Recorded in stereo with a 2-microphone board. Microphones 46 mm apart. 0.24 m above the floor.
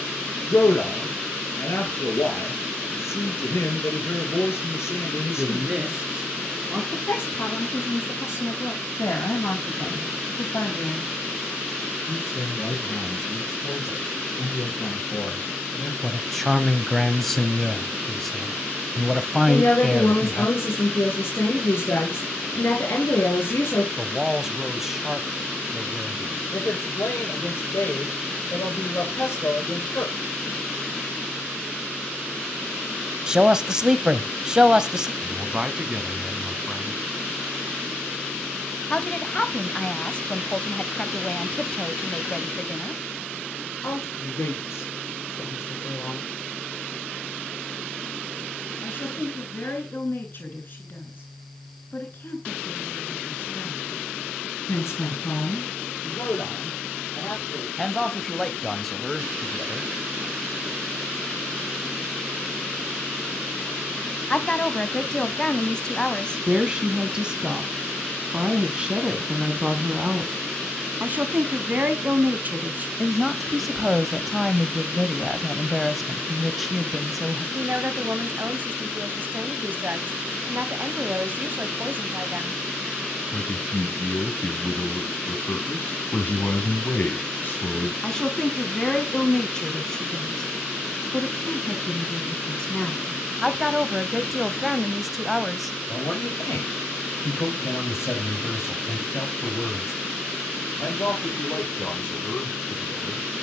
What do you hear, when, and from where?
0.4 s a man speaking: 75° left (ahead or behind), 4.5 m
5.4 s a man speaking: 20° right (ahead or behind), 3.5 m
6.9 s a woman speaking: 55° left (ahead or behind), 7.5 m
9.0 s a woman speaking: 60° left (ahead or behind), 9 m
12.0 s a man speaking: 70° left (ahead or behind), 5.5 m
16.0 s a man speaking: 5° left (ahead or behind), 1.6 m
19.5 s a woman speaking: 50° left (ahead or behind), 5 m
24.0 s a man speaking: 10° right (ahead or behind), 1.3 m
26.5 s a woman speaking: 70° left (ahead or behind), 8.5 m
33.3 s a man speaking: 15° right (ahead or behind), 1.1 m
35.2 s a man speaking: 25° right (ahead or behind), 1.4 m
38.9 s a woman speaking: 20° left (ahead or behind), 1.0 m
43.8 s a woman speaking: 65° left (ahead or behind), 6 m
48.8 s a woman speaking: 50° left (ahead or behind), 3.5 m
54.7 s a woman speaking: 70° left (ahead or behind), 4.5 m
56.0 s a man speaking: 75° left (ahead or behind), 6.5 m
57.8 s a man speaking: 5° left (ahead or behind), 1.0 m
64.3 s a woman speaking: 20° left (ahead or behind), 1.4 m
66.5 s a woman speaking: 20° right (ahead or behind), 1.9 m
71.0 s a woman speaking: 40° right (ahead or behind), 1.7 m
73.0 s a woman speaking: centre (ahead or behind), 0.9 m
77.5 s a woman speaking: 40° right (ahead or behind), 1.2 m
83.3 s a man speaking: 40° left (ahead or behind), 2 m
88.0 s a woman speaking: 15° left (ahead or behind), 2.5 m
93.4 s a woman speaking: centre (ahead or behind), 1.0 m
95.9 s a man speaking: 70° left (ahead or behind), 8.5 m
100.8 s a man speaking: 50° left (ahead or behind), 5.5 m